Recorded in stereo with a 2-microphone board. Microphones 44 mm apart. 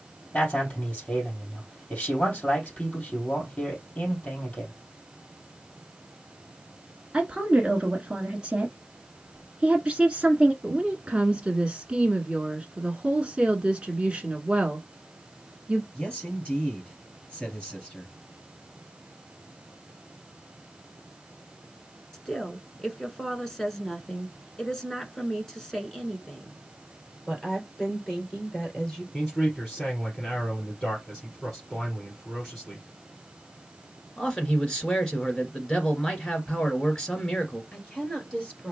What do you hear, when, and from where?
0.3 s a man speaking: 25° left (ahead or behind), 3 m
7.1 s a woman speaking: 20° right (ahead or behind), 1.2 m
10.6 s a woman speaking: 25° right (ahead or behind), 1.2 m
15.9 s a man speaking: 20° left (ahead or behind), 2.5 m
22.1 s a woman speaking: 10° left (ahead or behind), 1.4 m
27.3 s a woman speaking: 10° left (ahead or behind), 2.5 m
29.1 s a man speaking: 15° left (ahead or behind), 2.5 m
34.2 s a man speaking: 15° left (ahead or behind), 1.8 m
37.7 s a woman speaking: 20° left (ahead or behind), 2 m